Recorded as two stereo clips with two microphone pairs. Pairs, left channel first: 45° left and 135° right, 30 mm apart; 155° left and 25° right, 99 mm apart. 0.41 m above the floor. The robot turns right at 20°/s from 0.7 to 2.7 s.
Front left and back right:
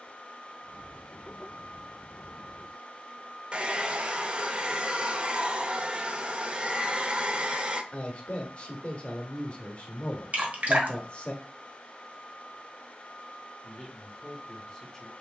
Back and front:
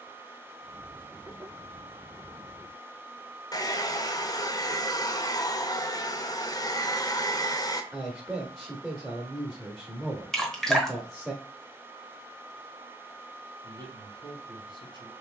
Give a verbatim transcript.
I expect she thinks I'll amuse her some more. She's got sex.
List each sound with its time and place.
3.5 s a hair dryer: 175° right, 0.5 m
7.9 s a man speaking: 70° left, 1.0 m
10.3 s dripping: 120° right, 1.0 m
13.6 s a man speaking: 30° right, 2 m